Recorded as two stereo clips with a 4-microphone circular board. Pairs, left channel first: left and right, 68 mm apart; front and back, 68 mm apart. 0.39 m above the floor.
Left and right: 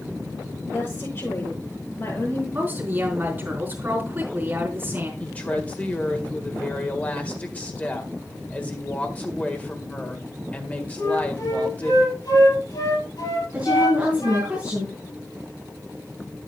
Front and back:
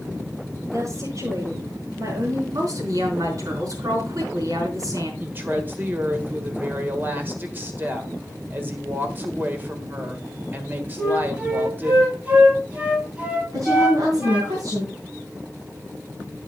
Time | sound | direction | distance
0.7 | a woman speaking | 145° left | 8.5 m
2.5 | a woman speaking | 155° right | 4.5 m
5.2 | a woman speaking | 145° left | 1.7 m
11.0 | a flute | 115° left | 5 m
13.5 | a woman speaking | 160° right | 4 m